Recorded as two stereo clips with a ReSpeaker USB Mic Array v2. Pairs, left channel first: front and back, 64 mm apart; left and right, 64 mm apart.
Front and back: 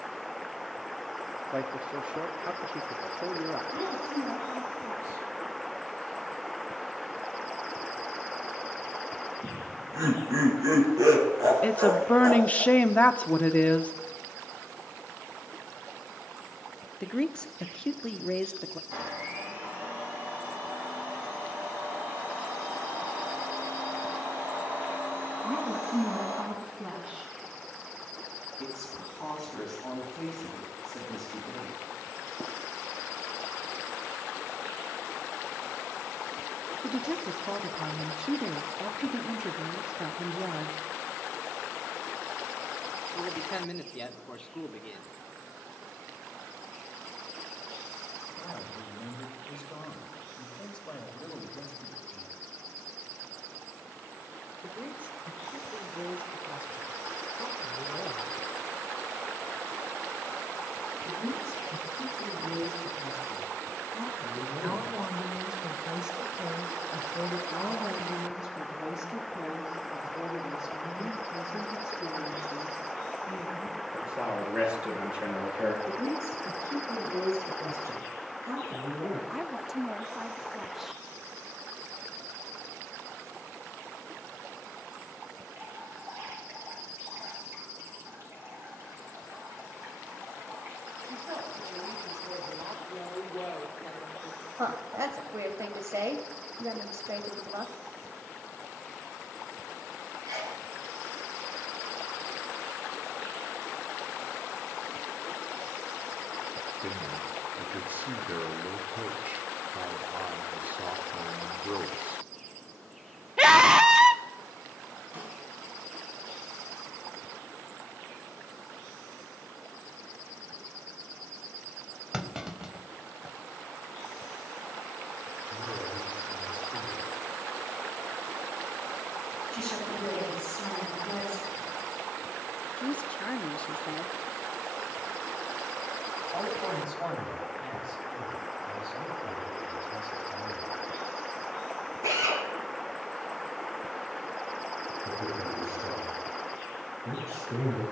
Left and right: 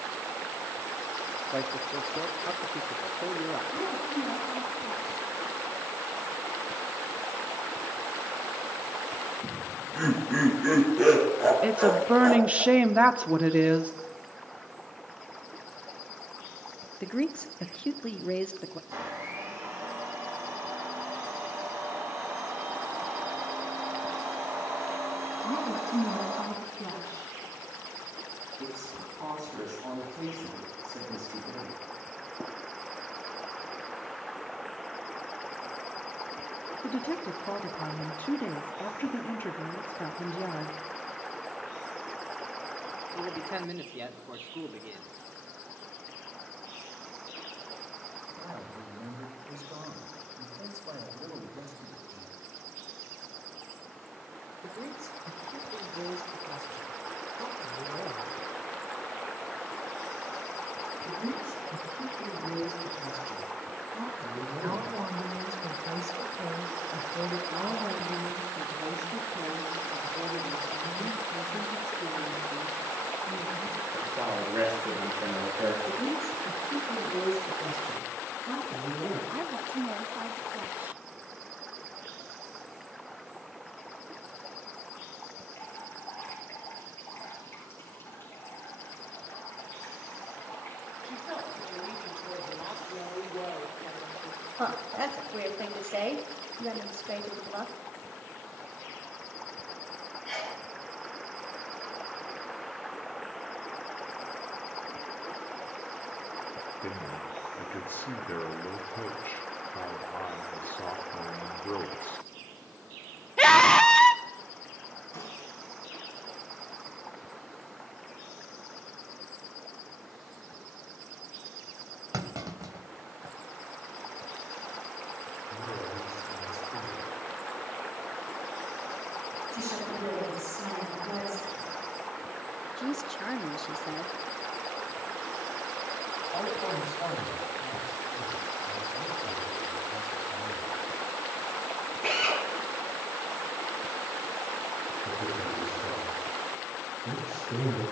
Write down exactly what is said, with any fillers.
Place is still short, cut the picture, pull you up. It's a burning shame, that's what it is. The Greeks acutely raised the question. It's preposterous on occasion, said Mister Day. The detectives called upon him two days after the interview at Scotland Yard. It will be ten minutes yet before school begins. Wow, remember, he's gone. Convinced by a little rescue. The Greeks acutely raised the question. How can we know? The Greeks acutely raised the question. How can we know? Our wanderings from place to place afforded our wanderings from place to place afforded us many pleasant experiences. The flower, the rest of them turn over her. The Greeks acutely raised the question. How can we know? I want to mortify the flesh. Huh, that's a queer thing to say, remonstrated the bluff. Dimly, I could see there a low perch, piled high with soft moaning growths. Nora loosened the spool. She shut the door with a slam and glanced at me. She's charming, she said. All upon this one, but as, even, life's unacquaintable and thinks of coming back. The footlight was dry. Don't stand up.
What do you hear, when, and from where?
1.5 s a man speaking: 155° right, 0.7 m
3.7 s a woman speaking: 175° right, 4.5 m
9.4 s laughter: 170° right, 6 m
11.6 s a woman speaking: 40° right, 0.8 m
17.0 s a man speaking: 55° left, 0.7 m
18.9 s a blender: 125° right, 8 m
25.4 s a woman speaking: 115° left, 5.5 m
28.6 s a woman speaking: 85° right, 3.5 m
32.4 s tapping: 150° right, 2 m
36.8 s a woman speaking: 115° left, 0.9 m
43.1 s a man speaking: 60° right, 1.1 m
48.4 s a man speaking: 70° right, 2 m
54.6 s a man speaking: 120° right, 2 m
61.0 s a man speaking: 150° right, 8 m
64.6 s a woman speaking: 105° right, 2 m
67.5 s a woman speaking: 95° right, 7.5 m
73.9 s a man speaking: 110° right, 8 m
75.8 s a man speaking: 175° left, 7 m
79.3 s a woman speaking: 100° right, 0.6 m
85.5 s dripping: 140° left, 6.5 m
91.0 s a woman speaking: 160° right, 3.5 m
92.8 s a woman speaking: 70° left, 1.7 m
94.6 s a woman speaking: 145° right, 2.5 m
100.2 s a sneeze: 175° left, 5.5 m
106.8 s a man speaking: 130° left, 1.1 m
113.4 s a scream: 135° left, 0.7 m
115.1 s a snare drum: 125° left, 4 m
122.1 s a clunk: 100° right, 0.9 m
125.5 s a man speaking: 115° left, 6 m
129.5 s a woman speaking: 80° right, 7.5 m
132.8 s a woman speaking: 15° left, 0.6 m
136.3 s a man speaking: 105° left, 4 m
142.0 s a drill: 170° left, 10 m
145.0 s a man speaking: 175° right, 7.5 m